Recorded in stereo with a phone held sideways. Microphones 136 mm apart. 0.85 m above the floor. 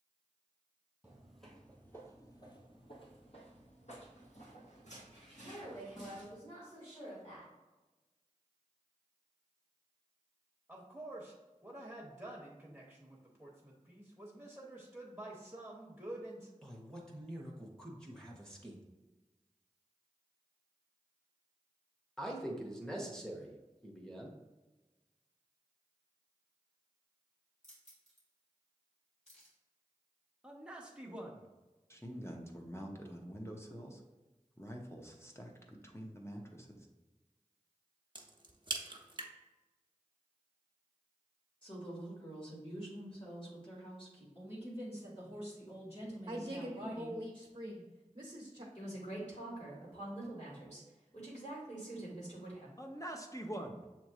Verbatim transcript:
Merriwig, however, was not so sure of that. Of course, what I had done in connection with the Portsmouth peace was misunderstood by some good and... By what miracle could you have escaped? I think it is necessary, he began. A nasty one! Machine guns were mounted on windowsills, rifles stacked between the mattresses. So the little girls amuse themselves with their housekeeping. Only convinced that the horse the old gentleman I is now riding... I dig a whole each spring. Missus Chuck was a great talker upon little matters, which exactly suited Mister Woodhouse. A nasty one!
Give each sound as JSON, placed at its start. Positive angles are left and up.
{"t": 1.0, "sound": "footsteps", "side_deg": -5, "distance_m": 1.1}
{"t": 5.4, "sound": "a woman speaking", "side_deg": 45, "distance_m": 2.0}
{"t": 10.7, "sound": "a man speaking", "side_deg": -5, "distance_m": 0.9}
{"t": 16.6, "sound": "a man speaking", "side_deg": 5, "distance_m": 1.0}
{"t": 22.2, "sound": "a man speaking", "side_deg": 5, "distance_m": 0.9}
{"t": 27.6, "sound": "keys jangling", "side_deg": 60, "distance_m": 2.0}
{"t": 30.4, "sound": "a man speaking", "side_deg": -5, "distance_m": 0.7}
{"t": 31.9, "sound": "a man speaking", "side_deg": 20, "distance_m": 0.6}
{"t": 38.1, "sound": "a crack", "side_deg": -35, "distance_m": 0.6}
{"t": 41.6, "sound": "a woman speaking", "side_deg": 40, "distance_m": 1.8}
{"t": 44.4, "sound": "a woman speaking", "side_deg": 45, "distance_m": 2.0}
{"t": 46.3, "sound": "a woman speaking", "side_deg": -35, "distance_m": 0.9}
{"t": 48.8, "sound": "a woman speaking", "side_deg": 60, "distance_m": 2.5}
{"t": 52.8, "sound": "a man speaking", "side_deg": 25, "distance_m": 0.5}